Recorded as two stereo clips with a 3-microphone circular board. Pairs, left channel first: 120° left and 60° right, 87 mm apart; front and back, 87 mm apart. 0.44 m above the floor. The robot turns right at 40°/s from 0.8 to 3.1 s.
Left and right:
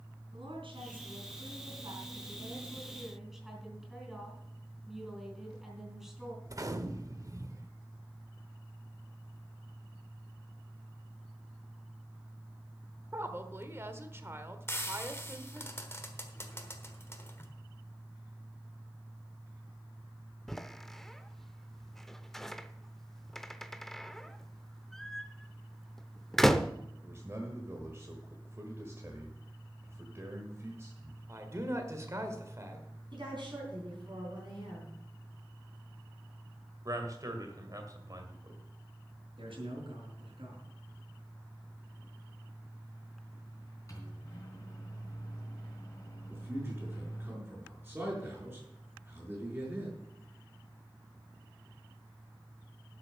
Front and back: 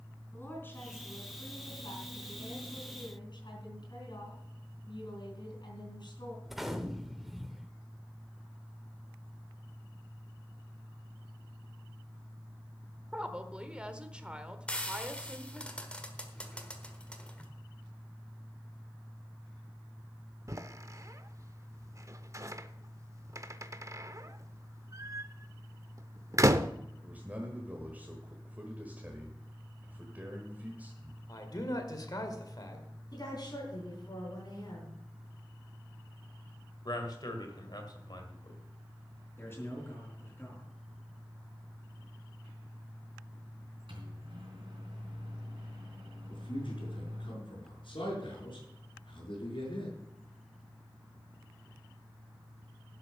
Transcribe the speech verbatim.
Lord Chancellor proved the fact that the heirs to the peerage had been carried off, mutilated, and then restored. Probably, as a child, Hyacinth none in the village so quick-footed as Teddy for daring feats. I do not disguise the fact. He died shortly before one a m Bram stared at him absent-mindedly. There's no God but God. The fugitive had come from outside the house. How did he get in?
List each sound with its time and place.
0.3 s a woman speaking: 65° right, 4 m; by 6.3 s 25° left, 4 m
6.5 s a gunshot: 95° right, 0.8 m
13.1 s a woman speaking: 110° right, 1.1 m
14.7 s frying: 70° left, 1.3 m
20.5 s a door slam: 155° right, 0.5 m
27.0 s a man speaking: 110° right, 1.4 m
31.3 s a man speaking: 15° right, 1.8 m
33.1 s a woman speaking: 35° right, 5 m
36.9 s a man speaking: 20° right, 2 m
39.4 s a man speaking: 60° right, 4.5 m
43.9 s a microwave: 170° left, 3.5 m
46.3 s a man speaking: 5° left, 5.5 m